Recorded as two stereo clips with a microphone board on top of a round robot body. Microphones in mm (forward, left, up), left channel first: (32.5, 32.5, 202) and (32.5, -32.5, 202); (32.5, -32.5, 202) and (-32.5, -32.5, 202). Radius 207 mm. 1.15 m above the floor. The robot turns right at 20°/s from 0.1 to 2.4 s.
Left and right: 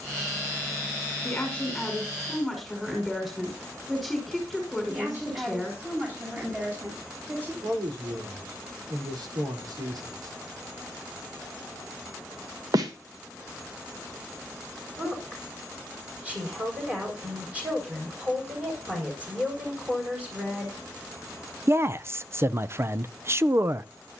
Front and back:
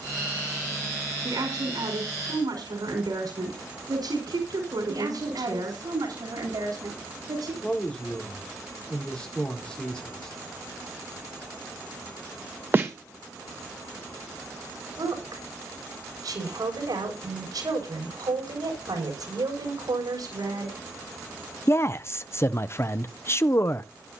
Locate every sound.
1.2 s a woman speaking: 160° left, 5.5 m; by 5.8 s straight behind, 5.5 m
4.9 s a woman speaking: 155° right, 10 m
7.6 s a man speaking: 75° right, 4.5 m
12.7 s a snare drum: 125° right, 0.6 m
15.0 s a woman speaking: 160° right, 7 m
21.7 s a man speaking: 45° right, 0.8 m